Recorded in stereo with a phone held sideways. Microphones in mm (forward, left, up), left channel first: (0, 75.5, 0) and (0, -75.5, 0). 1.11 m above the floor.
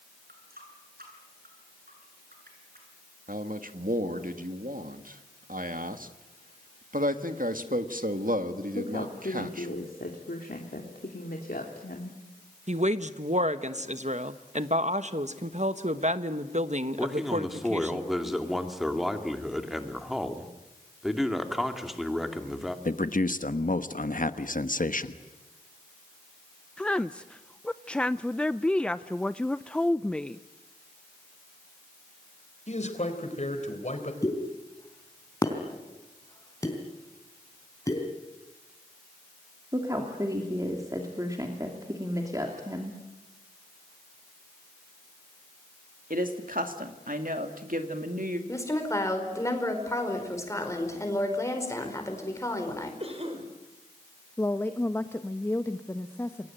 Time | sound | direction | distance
0.3 | a running tap | 90° right | 9 m
3.3 | a man speaking | 65° right (ahead or behind) | 1.8 m
8.8 | a woman speaking | 85° left | 2.5 m
12.7 | a woman speaking | 50° right (ahead or behind) | 1.2 m
17.0 | a man speaking | centre (ahead or behind) | 2.5 m
22.9 | a man speaking | 65° left (ahead or behind) | 1.2 m
26.8 | a woman speaking | 5° left (ahead or behind) | 0.5 m
32.7 | a man speaking | 50° left (ahead or behind) | 4 m
34.2 | a pop | 20° left (ahead or behind) | 4 m
39.7 | a woman speaking | 25° right (ahead or behind) | 2.5 m
46.1 | a woman speaking | 65° right (ahead or behind) | 2.5 m
48.5 | a woman speaking | 20° left (ahead or behind) | 5 m
53.0 | a cough | 40° right (ahead or behind) | 5.5 m
54.4 | a woman speaking | 15° left (ahead or behind) | 1.0 m